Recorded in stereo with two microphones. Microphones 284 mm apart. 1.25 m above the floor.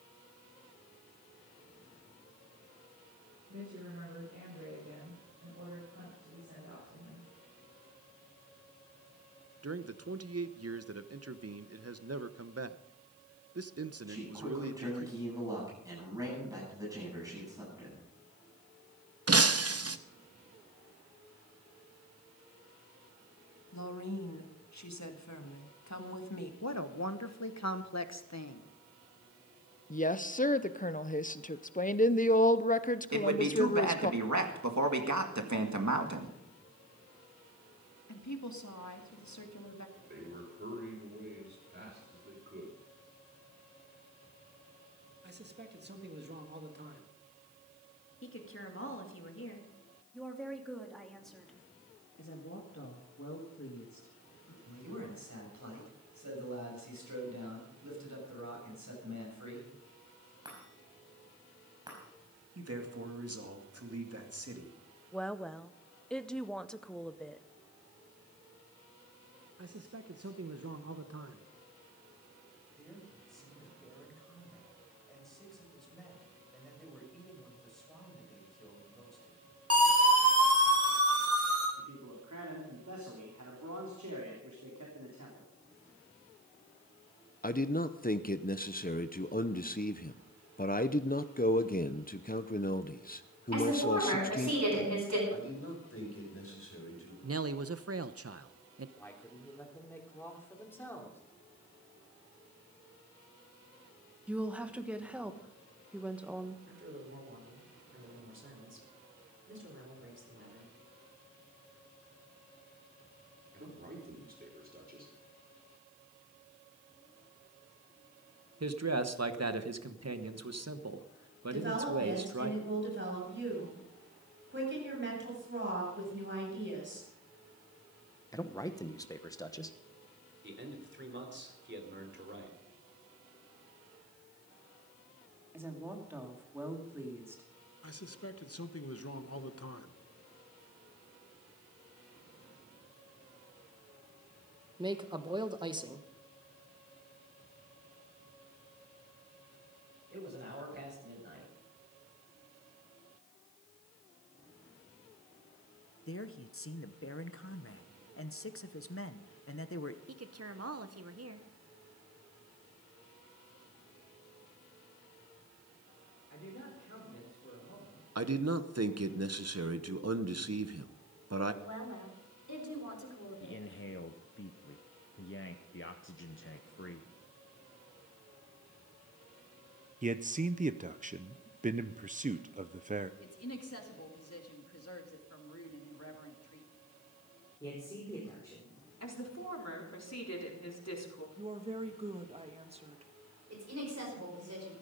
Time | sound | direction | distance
3.5 | a woman speaking | 55° right (ahead or behind) | 6.5 m
9.6 | a man speaking | 55° right (ahead or behind) | 0.7 m
14.1 | a man speaking | 10° right (ahead or behind) | 9 m
19.3 | breaking glass | 55° right (ahead or behind) | 0.8 m
23.7 | a woman speaking | 75° left (ahead or behind) | 1.7 m
26.6 | a woman speaking | 65° left (ahead or behind) | 1.2 m
29.9 | a woman speaking | 30° left (ahead or behind) | 0.6 m
33.1 | a man speaking | 80° right | 2.0 m
38.1 | a woman speaking | 75° left (ahead or behind) | 2 m
40.0 | a man speaking | 45° right (ahead or behind) | 5 m
45.2 | a man speaking | 35° right (ahead or behind) | 1.8 m
48.2 | a woman speaking | 50° left (ahead or behind) | 2.5 m
50.1 | a woman speaking | centre (ahead or behind) | 2.5 m
52.2 | a woman speaking | 50° left (ahead or behind) | 2 m
54.6 | a man speaking | 85° right | 6.5 m
60.5 | a chime | 15° right (ahead or behind) | 5.5 m
62.5 | a man speaking | 55° right (ahead or behind) | 2.5 m
65.1 | a woman speaking | centre (ahead or behind) | 0.7 m
69.6 | a man speaking | 55° right (ahead or behind) | 0.9 m
72.8 | a man speaking | centre (ahead or behind) | 6.5 m
79.7 | a siren | 55° right (ahead or behind) | 3.5 m
81.8 | a man speaking | 85° right | 3 m
87.4 | a man speaking | 30° left (ahead or behind) | 0.7 m
93.5 | a woman speaking | 75° right (ahead or behind) | 10 m
95.3 | a man speaking | 50° left (ahead or behind) | 5.5 m
97.2 | a man speaking | 55° right (ahead or behind) | 0.6 m
99.0 | a man speaking | 10° left (ahead or behind) | 3 m
104.3 | a woman speaking | 5° right (ahead or behind) | 1.4 m
106.7 | a man speaking | 45° right (ahead or behind) | 5 m
113.5 | a man speaking | 40° right (ahead or behind) | 4.5 m
118.6 | a man speaking | 65° right (ahead or behind) | 1.1 m
121.5 | a woman speaking | 40° right (ahead or behind) | 7 m
128.3 | a man speaking | 10° left (ahead or behind) | 1.2 m
130.4 | a man speaking | 40° right (ahead or behind) | 3 m
135.5 | a woman speaking | 10° right (ahead or behind) | 2.5 m
137.8 | a man speaking | 55° left (ahead or behind) | 1.1 m
144.8 | a man speaking | 15° right (ahead or behind) | 1.2 m
150.1 | a man speaking | 35° right (ahead or behind) | 8.5 m
156.1 | a man speaking | 50° left (ahead or behind) | 0.9 m
160.1 | a woman speaking | 60° right (ahead or behind) | 1.0 m
166.3 | a man speaking | 45° left (ahead or behind) | 4 m
168.2 | a man speaking | 60° right (ahead or behind) | 1.0 m
171.6 | a woman speaking | 80° left | 4 m
173.4 | a man speaking | 45° left (ahead or behind) | 0.7 m
180.0 | a man speaking | 30° right (ahead or behind) | 0.5 m
183.2 | a woman speaking | 55° left (ahead or behind) | 2.5 m
187.6 | a man speaking | 10° left (ahead or behind) | 5 m
189.0 | a woman speaking | 65° left (ahead or behind) | 4 m
191.4 | a woman speaking | 20° right (ahead or behind) | 1.3 m
193.5 | a woman speaking | 65° right (ahead or behind) | 5 m